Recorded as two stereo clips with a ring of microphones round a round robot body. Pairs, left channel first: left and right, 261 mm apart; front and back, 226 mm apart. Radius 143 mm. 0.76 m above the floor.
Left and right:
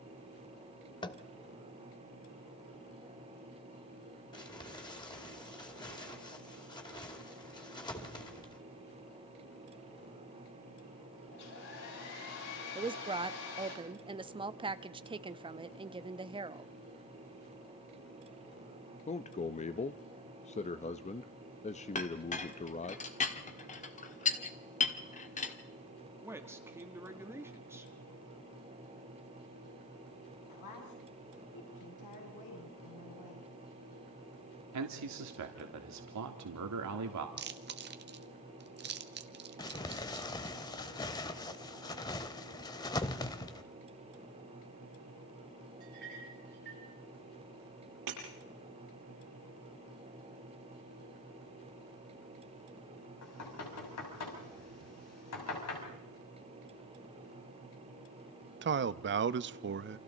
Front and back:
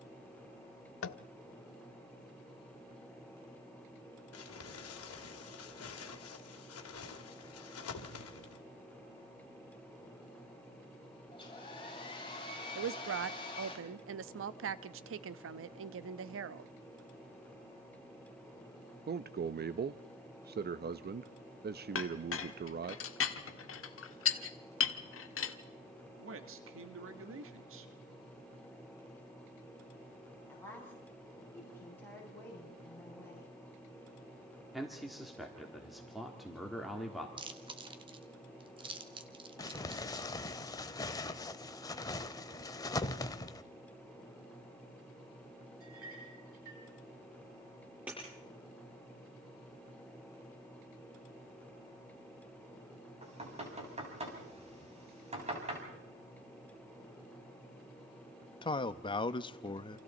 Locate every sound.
1.0 s tapping: 20° left, 0.8 m
4.3 s crumpling: 15° left, 2.5 m
11.3 s a hair dryer: 70° left, 8.5 m
12.8 s a woman speaking: 160° right, 0.9 m
19.1 s a man speaking: 150° left, 0.7 m
21.9 s a clink: 25° left, 1.5 m
26.2 s a man speaking: 170° right, 1.7 m
30.5 s a woman speaking: 80° left, 7.5 m
34.7 s a man speaking: 90° right, 1.7 m
37.4 s chewing: 120° right, 1.3 m
39.6 s crumpling: 45° left, 0.5 m
45.8 s a clink: 140° right, 8.5 m
48.1 s breaking glass: 95° right, 9 m
53.2 s knocking: 120° left, 6.5 m
58.6 s a man speaking: 60° right, 0.7 m